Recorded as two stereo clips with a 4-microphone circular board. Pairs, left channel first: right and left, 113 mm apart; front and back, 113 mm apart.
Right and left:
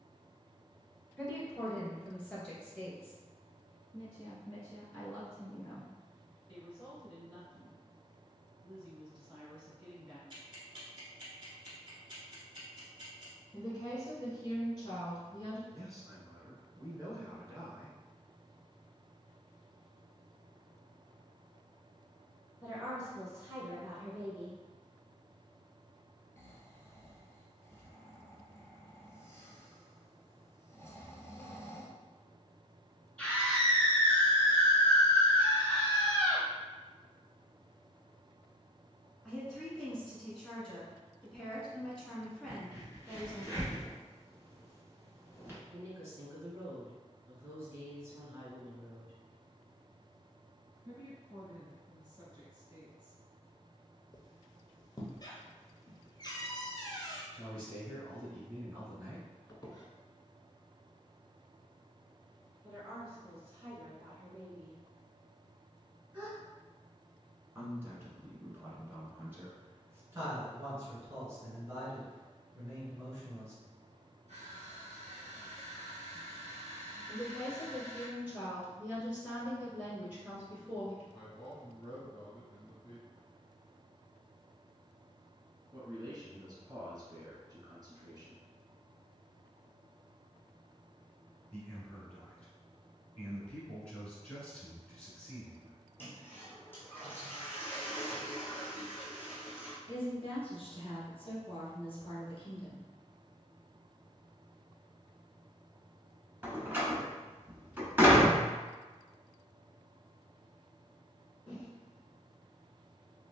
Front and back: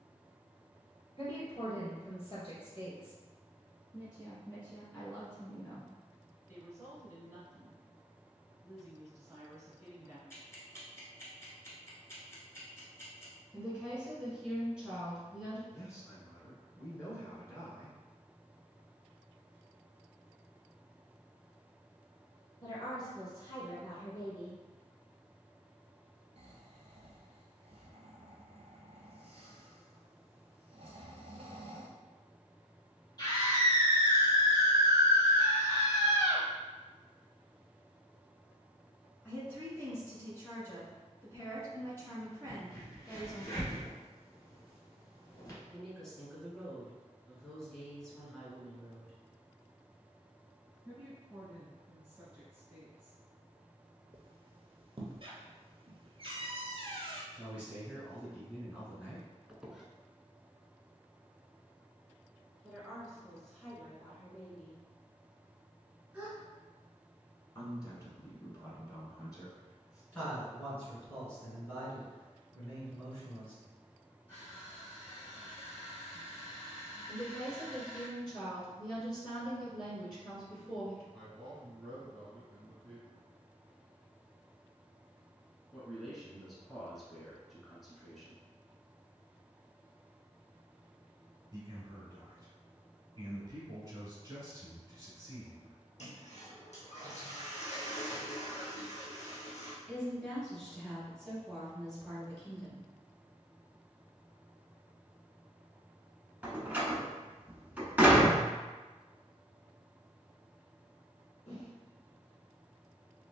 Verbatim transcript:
Who do you port in from the subject states? Mitya, Mitya, I loved him, you know. They resulted in nothing. Lizzie was desirous of getting back. In the case of the hearing child, we under- Yes, my mother. We know how to die. But her arms close tighter about her baby. I had three things to take charge of. The parrot and my charming friend. That is only two. They make us think of the road, of those days from Highwoman Road. Who do you port in from the subject states? Shall we stay here all the evening and all the night? But her arms close tighter about her baby. Undoubtedly, replied Don Hunter. The child at once repulsed and invited, remained motionless. In the case of the hearing child, the understanding of language comes before me. I've often read about it in the paper. What relation does pause bear to concentration? The emperor died, and the people chose Justin to succeed him. It is an advantage to have it so far from this part of the kingdom.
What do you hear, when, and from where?
1.2 s a woman speaking: 10° right, 1.9 m
3.9 s a woman speaking: 35° right, 1.5 m
6.5 s a woman speaking: 130° left, 1.2 m
10.3 s ticking: 60° left, 1.1 m
13.5 s a woman speaking: 100° right, 1.3 m
15.7 s a man speaking: 50° left, 1.3 m
22.6 s a woman speaking: 30° left, 1.9 m
26.4 s snoring: 155° right, 0.7 m
33.2 s a scream: 20° right, 1.3 m
39.2 s a woman speaking: 20° right, 1.4 m
42.5 s a crack: 35° left, 1.6 m
45.7 s a woman speaking: 80° left, 1.6 m
50.9 s a woman speaking: 105° left, 1.5 m
54.1 s a squeak: 140° right, 0.7 m
57.3 s a man speaking: 100° left, 1.7 m
59.5 s a squeak: 100° right, 0.5 m
62.6 s a woman speaking: 80° left, 1.1 m
66.1 s a gasp: 125° left, 1.2 m
67.5 s a man speaking: 35° left, 1.3 m
70.1 s a man speaking: 60° left, 1.7 m
74.3 s crushing: 70° left, 1.3 m
77.1 s a woman speaking: 25° left, 1.9 m
81.1 s a man speaking: 95° right, 1.9 m
85.7 s a man speaking: 90° left, 1.6 m
91.5 s a man speaking: 160° right, 1.4 m
96.0 s a toilet flushing: 20° right, 1.3 m
99.9 s a woman speaking: 85° right, 1.6 m
106.4 s a door slam: 130° left, 0.8 m
111.5 s a whoosh: 10° right, 1.7 m